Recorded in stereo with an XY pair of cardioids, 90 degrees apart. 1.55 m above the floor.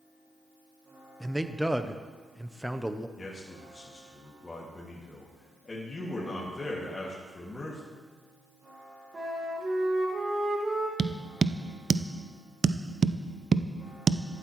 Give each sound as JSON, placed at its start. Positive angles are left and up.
{"t": 1.2, "sound": "a man speaking", "azimuth_deg": -5, "distance_m": 0.7}
{"t": 3.2, "sound": "a man speaking", "azimuth_deg": 30, "distance_m": 2.0}
{"t": 9.1, "sound": "a flute", "azimuth_deg": -25, "distance_m": 2.0}
{"t": 11.0, "sound": "tapping", "azimuth_deg": -35, "distance_m": 0.6}